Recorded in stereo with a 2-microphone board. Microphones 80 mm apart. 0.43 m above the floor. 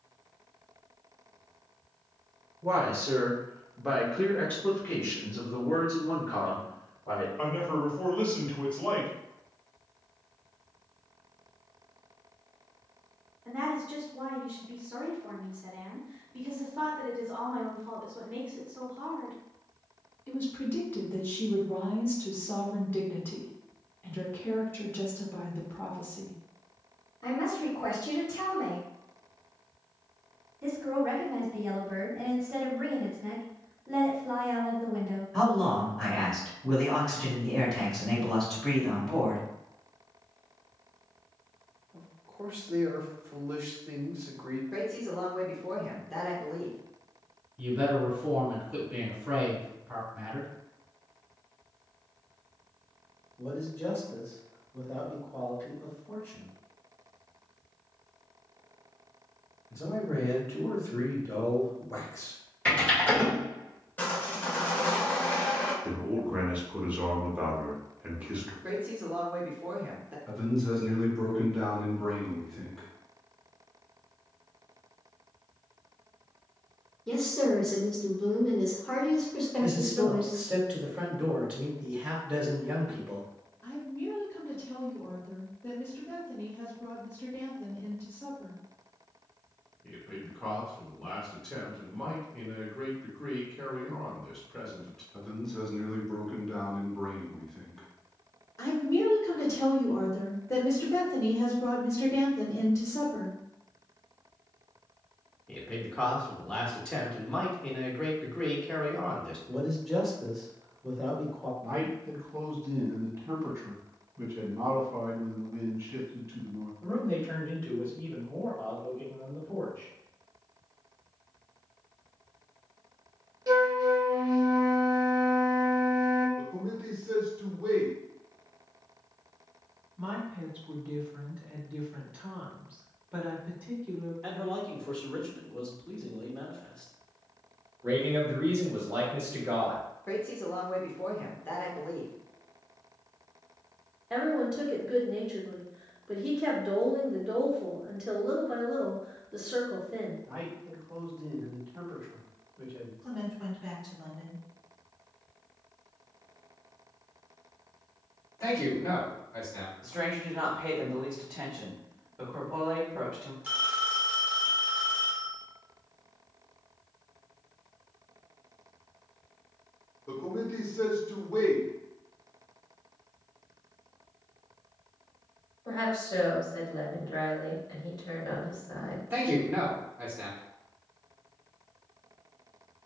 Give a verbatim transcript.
Why, sir, by clear explifications of the words in one column, by "I never before listened to its like." And that is just why you should be sorry for me, said Anne, because the thought that it is all my own fault is what makes it so hard. It was predicted that she would rise to sovereign dignity, and her character justified the prophecy. I must request you to tell me. This girl recognized the yellow bird, and instead of wringing its neck, let it fly out of the window. How long, I asked, will the oxygen in the air tanks enable us to breathe on board? Of course they are foolish things, agreed. Great sea's a long way before him, that I believe. You better reform and quit being afraid, Park mattered. What is justice without equality of fortune? As I ran two or three dull whacks. Then old Grannis put his arm about her and kissed her. Great sea's a long way before him. Evans has nearly broken down in brain, we think. Yes, sir, said Mister Bloom in his heartiest prospectus Missus Phillips voice. Stepped to the front door to meet the half-dozen young people. I have merely come to tell you, Arthur, that Mister Bethany has brought Mister Danton in to supper. He had paid the cost of the last attempt and might, in a great degree, carry on this present attempt. Evans has nearly broken down in brain, we think. I have merely come to tell you, Arthur, that Mister Bethany has brought Mister Danton in to supper. He had paid the cost of the last attempt and might, in a great degree, carry on this. What is justice without equality? Night had closed in, and the temperature, which had modified when the wind shifted to the north. The room they turned into was even more odd-looking than the porch. The committee says to wait. My pets were different at different times, but I'm particular... And her liking for Sir Richmond was pleasingly manifest. Raving of the reason was likeness to God. Great sea's a long way before him, that I believe. Everyone took it good-naturedly, but he kept doling the doleful until little by little the circle thinned. Night had closed in, and the temperature, which had... Clement went back to London. Thank you, no, I snapped. The stranger did not pay them the least attention, but Cropole approached him. The committee says to wait. Perhaps so, said Levin dryly, and he turned on his side. Thank you, no, I snapped.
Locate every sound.
2.6 s a man speaking: 40° right (ahead or behind), 1.1 m; by 7.3 s 65° left (ahead or behind), 1.9 m
7.4 s a man speaking: 15° left (ahead or behind), 1.4 m
13.4 s a woman speaking: 20° right (ahead or behind), 0.9 m
20.3 s a woman speaking: 30° left (ahead or behind), 0.8 m
27.2 s a woman speaking: 60° left (ahead or behind), 1.9 m
30.6 s a woman speaking: 30° right (ahead or behind), 1.8 m
35.3 s a man speaking: 5° left (ahead or behind), 1.9 m
41.9 s a man speaking: 30° right (ahead or behind), 0.9 m
44.7 s a woman speaking: 5° left (ahead or behind), 0.7 m
47.6 s a man speaking: 15° right (ahead or behind), 1.7 m
53.4 s a man speaking: 30° left (ahead or behind), 1.9 m
59.7 s a man speaking: 40° left (ahead or behind), 1.0 m
62.6 s typing on a keyboard: 20° left (ahead or behind), 1.4 m
64.0 s sawing: 25° left (ahead or behind), 0.8 m
65.8 s a man speaking: 20° right (ahead or behind), 0.8 m
68.6 s a woman speaking: 20° right (ahead or behind), 0.8 m
70.3 s a man speaking: 5° left (ahead or behind), 1.5 m
77.1 s a woman speaking: 5° left (ahead or behind), 0.9 m
79.6 s a man speaking: 15° right (ahead or behind), 1.5 m
83.6 s a woman speaking: 35° left (ahead or behind), 1.9 m
89.8 s a man speaking: 5° left (ahead or behind), 0.9 m
95.1 s a man speaking: 5° left (ahead or behind), 0.8 m
98.6 s a woman speaking: 40° left (ahead or behind), 1.1 m
105.5 s a man speaking: 15° left (ahead or behind), 0.9 m
109.5 s a man speaking: centre (ahead or behind), 1.0 m
111.6 s a man speaking: 40° right (ahead or behind), 1.4 m
116.8 s a man speaking: 30° left (ahead or behind), 2.0 m
123.5 s a flute: 50° right (ahead or behind), 0.5 m
126.4 s a man speaking: 15° right (ahead or behind), 1.2 m
130.0 s a woman speaking: 15° right (ahead or behind), 1.0 m
134.2 s a man speaking: 10° left (ahead or behind), 1.0 m
137.8 s a man speaking: 30° right (ahead or behind), 1.3 m
140.1 s a woman speaking: 30° left (ahead or behind), 0.8 m
144.1 s a woman speaking: 5° right (ahead or behind), 1.1 m
150.2 s a man speaking: 20° right (ahead or behind), 1.6 m
153.0 s a woman speaking: 5° right (ahead or behind), 1.2 m
158.4 s a man speaking: 45° left (ahead or behind), 2.0 m
159.8 s a woman speaking: 20° right (ahead or behind), 1.5 m
163.4 s a phone ringing: 20° right (ahead or behind), 0.8 m
170.1 s a man speaking: 35° left (ahead or behind), 1.0 m
175.7 s a woman speaking: 65° left (ahead or behind), 1.9 m
179.1 s a man speaking: 25° right (ahead or behind), 0.9 m